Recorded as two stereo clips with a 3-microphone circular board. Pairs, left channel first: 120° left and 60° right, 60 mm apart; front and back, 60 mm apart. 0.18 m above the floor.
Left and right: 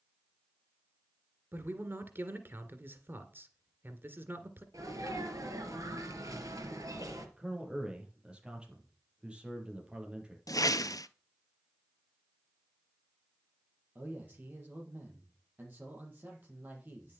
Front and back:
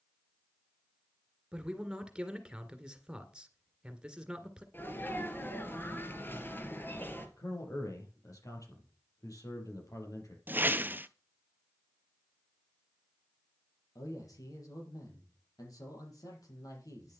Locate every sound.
1.5 s a man speaking: 110° right, 2 m
4.7 s a sneeze: 55° right, 3 m
7.4 s a man speaking: 15° left, 6 m
10.5 s a whoosh: 125° left, 0.6 m
13.9 s a man speaking: straight ahead, 6.5 m